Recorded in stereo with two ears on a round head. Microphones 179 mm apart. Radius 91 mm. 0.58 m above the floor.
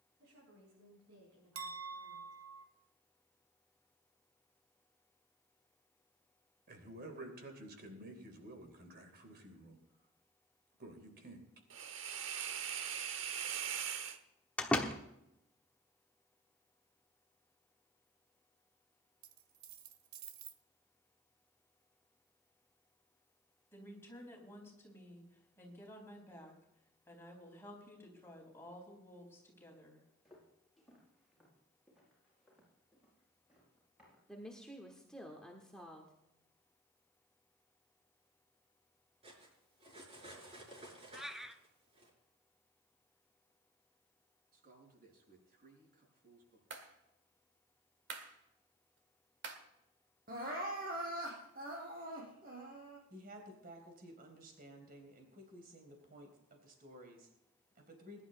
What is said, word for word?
The shrubberies bloomed big in the violet twilight. And whoever it touches can make his will and contract for the funeral. Bro, you can't. Then return at once to me and get on my back, and I will help you to drive all the wolves together. The mystery was still unsolved. Scald this with three cupfuls of He had the faculty of understanding and quickly seeing the point of the stories, and for three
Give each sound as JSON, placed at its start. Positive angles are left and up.
{"t": 0.2, "sound": "a woman speaking", "side_deg": -60, "distance_m": 6.5}
{"t": 1.6, "sound": "a clink", "side_deg": -65, "distance_m": 1.8}
{"t": 6.7, "sound": "a man speaking", "side_deg": -55, "distance_m": 3.0}
{"t": 11.7, "sound": "a hiss", "side_deg": -65, "distance_m": 1.1}
{"t": 14.6, "sound": "a door slam", "side_deg": 5, "distance_m": 1.1}
{"t": 19.2, "sound": "a dropped coin", "side_deg": -80, "distance_m": 1.2}
{"t": 23.7, "sound": "a woman speaking", "side_deg": 10, "distance_m": 4.0}
{"t": 30.2, "sound": "footsteps", "side_deg": 0, "distance_m": 6.5}
{"t": 34.3, "sound": "a woman speaking", "side_deg": 5, "distance_m": 1.3}
{"t": 39.2, "sound": "cutlery clinking", "side_deg": -30, "distance_m": 5.5}
{"t": 41.1, "sound": "a cat meowing", "side_deg": 0, "distance_m": 1.1}
{"t": 44.5, "sound": "a man speaking", "side_deg": -50, "distance_m": 6.5}
{"t": 46.7, "sound": "a clap", "side_deg": -60, "distance_m": 2.0}
{"t": 50.3, "sound": "crying", "side_deg": -45, "distance_m": 4.5}
{"t": 53.1, "sound": "a woman speaking", "side_deg": -50, "distance_m": 3.5}